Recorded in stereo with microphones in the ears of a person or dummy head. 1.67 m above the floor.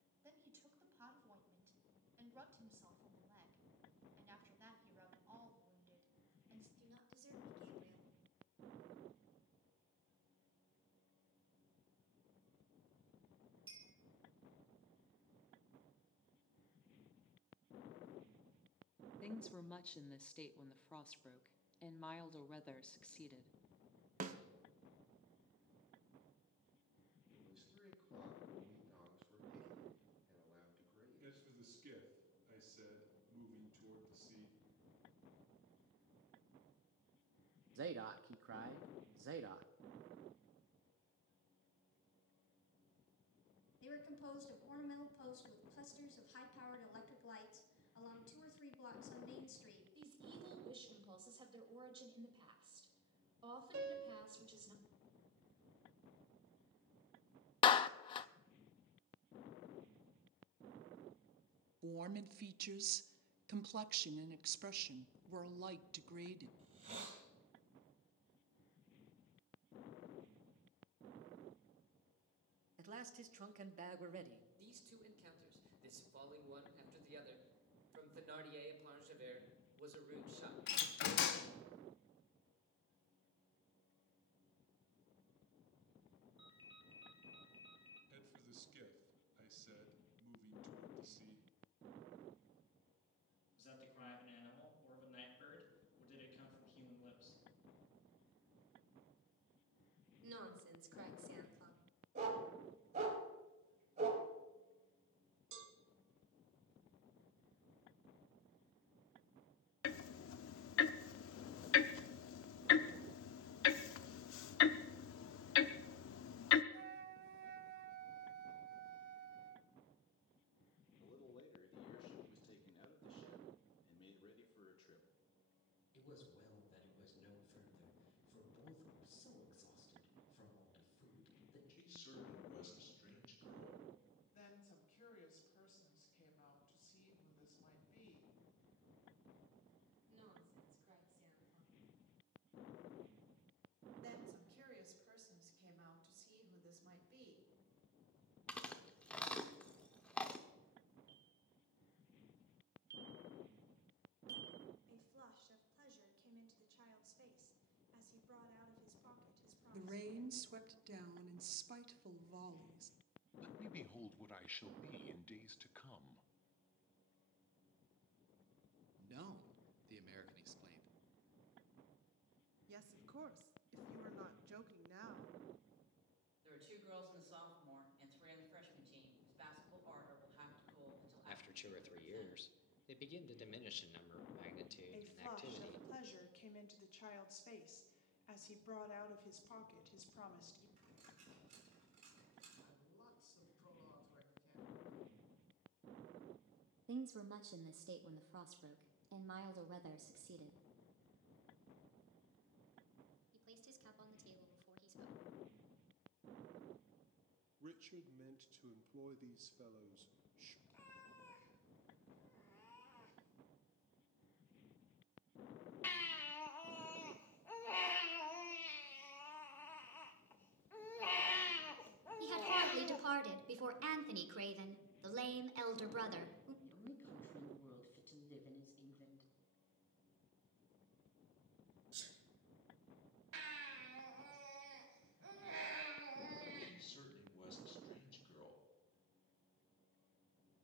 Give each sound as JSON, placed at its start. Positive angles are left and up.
{"t": 0.2, "sound": "a woman speaking", "side_deg": -15, "distance_m": 2.5}
{"t": 6.8, "sound": "a woman speaking", "side_deg": -70, "distance_m": 3.5}
{"t": 13.7, "sound": "a clink", "side_deg": -25, "distance_m": 2.5}
{"t": 19.2, "sound": "a woman speaking", "side_deg": 5, "distance_m": 0.8}
{"t": 24.2, "sound": "a snare drum", "side_deg": -45, "distance_m": 0.9}
{"t": 27.3, "sound": "a man speaking", "side_deg": -5, "distance_m": 3.5}
{"t": 31.2, "sound": "a man speaking", "side_deg": -60, "distance_m": 8.0}
{"t": 37.8, "sound": "a man speaking", "side_deg": -65, "distance_m": 0.7}
{"t": 43.8, "sound": "a woman speaking", "side_deg": 70, "distance_m": 3.0}
{"t": 50.0, "sound": "a woman speaking", "side_deg": -30, "distance_m": 3.0}
{"t": 53.7, "sound": "a piano", "side_deg": -65, "distance_m": 3.0}
{"t": 57.6, "sound": "a clap", "side_deg": 30, "distance_m": 0.5}
{"t": 61.8, "sound": "a woman speaking", "side_deg": -55, "distance_m": 0.5}
{"t": 66.6, "sound": "a hiss", "side_deg": -40, "distance_m": 2.0}
{"t": 72.8, "sound": "a man speaking", "side_deg": -40, "distance_m": 1.1}
{"t": 74.6, "sound": "a man speaking", "side_deg": -55, "distance_m": 2.0}
{"t": 80.7, "sound": "a door slam", "side_deg": 60, "distance_m": 1.0}
{"t": 86.4, "sound": "a ringtone", "side_deg": -25, "distance_m": 1.7}
{"t": 88.1, "sound": "a man speaking", "side_deg": -65, "distance_m": 1.9}
{"t": 93.6, "sound": "a man speaking", "side_deg": 45, "distance_m": 7.5}
{"t": 100.2, "sound": "a woman speaking", "side_deg": -75, "distance_m": 2.5}
{"t": 102.2, "sound": "a dog barking", "side_deg": -45, "distance_m": 4.5}
{"t": 105.5, "sound": "a cowbell", "side_deg": -60, "distance_m": 3.0}
{"t": 109.8, "sound": "ticking", "side_deg": 65, "distance_m": 0.6}
{"t": 116.7, "sound": "a flute", "side_deg": -55, "distance_m": 0.8}
{"t": 121.0, "sound": "a man speaking", "side_deg": 30, "distance_m": 1.3}
{"t": 125.9, "sound": "a man speaking", "side_deg": 40, "distance_m": 4.5}
{"t": 131.7, "sound": "a man speaking", "side_deg": 50, "distance_m": 7.5}
{"t": 134.3, "sound": "a woman speaking", "side_deg": 40, "distance_m": 4.0}
{"t": 140.1, "sound": "a woman speaking", "side_deg": -40, "distance_m": 5.0}
{"t": 144.0, "sound": "a woman speaking", "side_deg": -60, "distance_m": 4.0}
{"t": 148.5, "sound": "chewing", "side_deg": 5, "distance_m": 0.9}
{"t": 151.1, "sound": "a bell", "side_deg": -20, "distance_m": 0.7}
{"t": 154.9, "sound": "a woman speaking", "side_deg": -70, "distance_m": 2.5}
{"t": 159.7, "sound": "a woman speaking", "side_deg": -55, "distance_m": 1.1}
{"t": 163.4, "sound": "a man speaking", "side_deg": 10, "distance_m": 0.6}
{"t": 169.0, "sound": "a man speaking", "side_deg": -55, "distance_m": 0.8}
{"t": 172.7, "sound": "a woman speaking", "side_deg": -60, "distance_m": 0.6}
{"t": 176.4, "sound": "a woman speaking", "side_deg": -35, "distance_m": 8.5}
{"t": 181.3, "sound": "a man speaking", "side_deg": 45, "distance_m": 1.2}
{"t": 184.9, "sound": "a woman speaking", "side_deg": 45, "distance_m": 1.5}
{"t": 190.8, "sound": "a dropped coin", "side_deg": -40, "distance_m": 3.5}
{"t": 192.6, "sound": "a man speaking", "side_deg": 85, "distance_m": 5.0}
{"t": 196.9, "sound": "a woman speaking", "side_deg": -60, "distance_m": 0.7}
{"t": 203.3, "sound": "a woman speaking", "side_deg": -75, "distance_m": 1.6}
{"t": 207.6, "sound": "a man speaking", "side_deg": -45, "distance_m": 0.7}
{"t": 210.7, "sound": "a cat meowing", "side_deg": 15, "distance_m": 2.0}
{"t": 215.8, "sound": "a baby crying", "side_deg": 15, "distance_m": 1.4}
{"t": 222.2, "sound": "a woman speaking", "side_deg": -90, "distance_m": 1.4}
{"t": 226.7, "sound": "a woman speaking", "side_deg": 15, "distance_m": 3.5}
{"t": 231.9, "sound": "a sneeze", "side_deg": -70, "distance_m": 3.5}
{"t": 233.3, "sound": "a baby crying", "side_deg": -80, "distance_m": 4.0}
{"t": 236.6, "sound": "a man speaking", "side_deg": 35, "distance_m": 4.0}